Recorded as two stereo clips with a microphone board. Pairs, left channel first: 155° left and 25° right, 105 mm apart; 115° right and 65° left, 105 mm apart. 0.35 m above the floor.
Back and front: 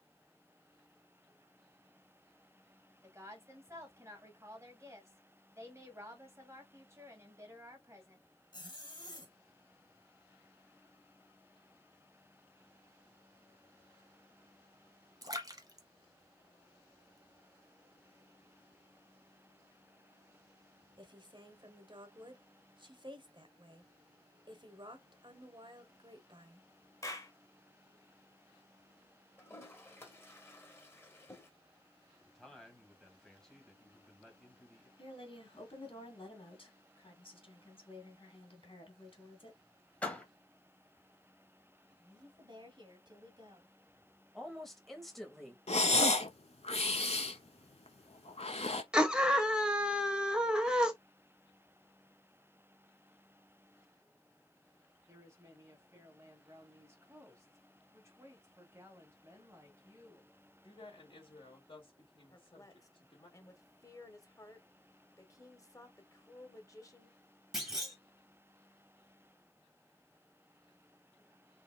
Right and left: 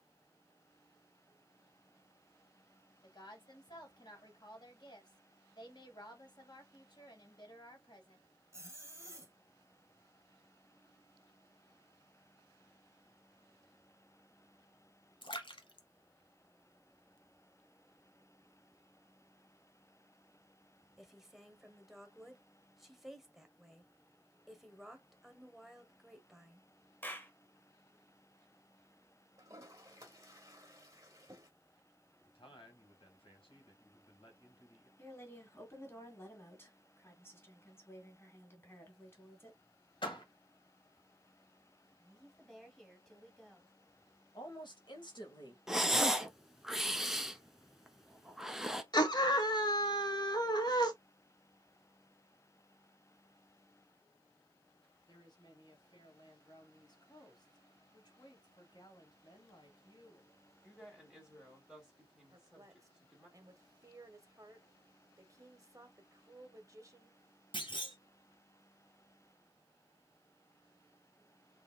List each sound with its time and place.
3.0 s a woman speaking: 80° right, 2.5 m
8.5 s a zipper: 125° left, 2 m
15.2 s a splash: 75° right, 0.9 m
21.0 s a woman speaking: 20° right, 1.2 m
27.0 s a clap: 170° right, 1.1 m
29.4 s a toilet flushing: 100° left, 1.4 m
32.2 s a man speaking: 120° right, 2 m
35.0 s a woman speaking: straight behind, 2.5 m
40.0 s a door slam: 130° right, 1.4 m
41.9 s a woman speaking: 30° right, 1.9 m
44.4 s a woman speaking: 115° right, 1.7 m
45.7 s breathing: 155° left, 0.7 m
48.9 s a scream: 100° right, 1.3 m
55.1 s a woman speaking: 80° right, 2 m
60.6 s a woman speaking: 160° left, 2 m
62.3 s a woman speaking: 115° left, 1.2 m
67.5 s a clunk: 105° right, 2.5 m